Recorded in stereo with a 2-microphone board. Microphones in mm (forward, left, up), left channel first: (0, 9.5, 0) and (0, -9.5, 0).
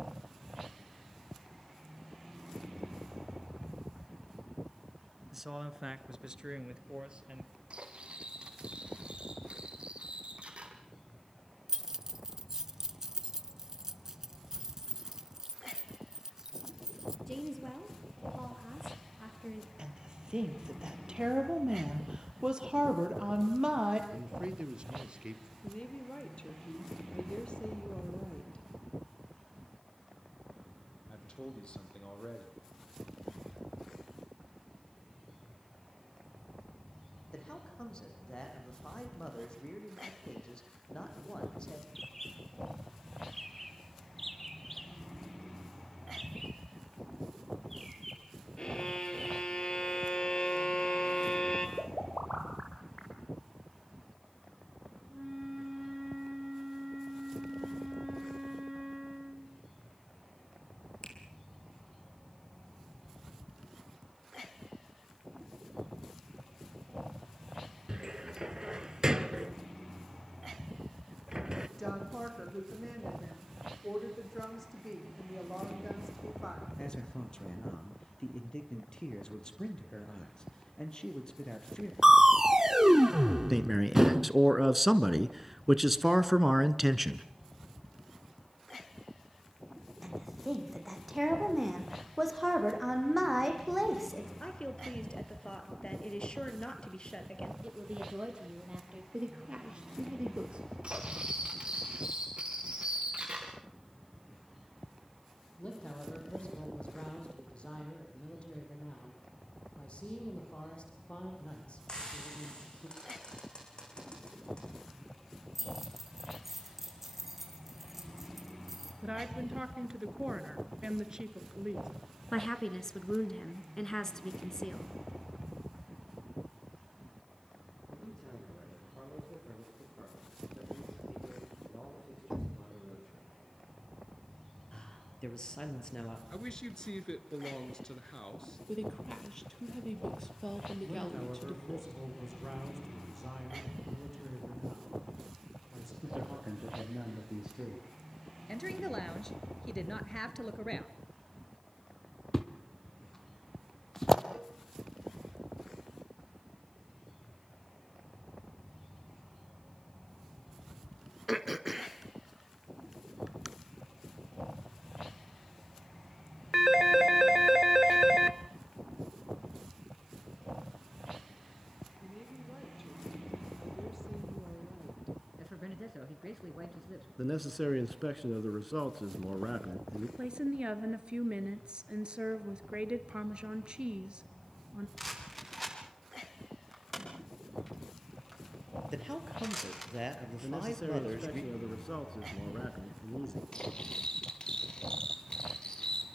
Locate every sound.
5.3 s a man speaking: 10° right (ahead or behind), 1.2 m; by 7.5 s 60° right (ahead or behind), 2.5 m
7.7 s cutlery clinking: 70° right (ahead or behind), 3.5 m
11.7 s keys jangling: 20° right (ahead or behind), 0.8 m
17.3 s a woman speaking: 15° left (ahead or behind), 2.5 m
19.8 s a woman speaking: 45° right (ahead or behind), 3.5 m
24.1 s a man speaking: 50° right (ahead or behind), 2.5 m
25.6 s a woman speaking: 65° left (ahead or behind), 4 m
31.1 s a man speaking: 65° left (ahead or behind), 4 m
37.3 s a man speaking: 50° left (ahead or behind), 6 m
42.0 s a bird: 15° left (ahead or behind), 3 m
48.6 s a violin: 50° left (ahead or behind), 3 m
51.8 s a pop: 60° left (ahead or behind), 3.5 m
55.1 s a flute: 20° right (ahead or behind), 1.6 m
61.0 s a finger snap: 40° left (ahead or behind), 3.5 m
67.9 s a cupboard door: 30° right (ahead or behind), 1.0 m
71.8 s a woman speaking: 10° left (ahead or behind), 5.5 m
76.8 s a man speaking: 45° left (ahead or behind), 3.5 m
82.0 s crushing: 20° right (ahead or behind), 0.7 m
83.5 s a man speaking: 5° right (ahead or behind), 1.4 m
90.0 s a woman speaking: centre (ahead or behind), 5.5 m
94.4 s a woman speaking: 55° left (ahead or behind), 3 m
97.6 s a woman speaking: 50° right (ahead or behind), 3 m
99.1 s a woman speaking: 60° right (ahead or behind), 2.5 m
100.8 s cutlery clinking: 55° right (ahead or behind), 8.5 m
105.6 s a man speaking: 75° left (ahead or behind), 7 m
111.9 s frying: 50° left (ahead or behind), 8.5 m
115.5 s keys jangling: 15° right (ahead or behind), 5.5 m
119.0 s a woman speaking: 30° right (ahead or behind), 2 m
122.3 s a woman speaking: 30° left (ahead or behind), 1.9 m
127.9 s a man speaking: 40° left (ahead or behind), 7.5 m
132.3 s a thud: 10° right (ahead or behind), 0.9 m
134.7 s a man speaking: 45° left (ahead or behind), 3 m
136.3 s a man speaking: 40° left (ahead or behind), 2 m
138.7 s a woman speaking: 25° left (ahead or behind), 2.5 m
140.8 s a man speaking: 5° left (ahead or behind), 8.5 m
146.0 s a man speaking: 25° right (ahead or behind), 6 m
148.5 s a woman speaking: 25° left (ahead or behind), 1.8 m
152.3 s a thud: 20° left (ahead or behind), 1.4 m
154.3 s a cowbell: 25° right (ahead or behind), 7 m
161.3 s throat clearing: 5° right (ahead or behind), 1.2 m
166.5 s a phone ringing: 15° right (ahead or behind), 1.0 m
172.0 s a woman speaking: 5° right (ahead or behind), 4.5 m
175.4 s a man speaking: centre (ahead or behind), 1.6 m
177.2 s a man speaking: 5° left (ahead or behind), 1.2 m
180.2 s a woman speaking: 50° right (ahead or behind), 1.9 m
185.0 s a rattle: 10° left (ahead or behind), 8 m
188.9 s a man speaking: 20° right (ahead or behind), 2.5 m
190.4 s a man speaking: 30° left (ahead or behind), 1.9 m
193.5 s cutlery clinking: 50° left (ahead or behind), 1.8 m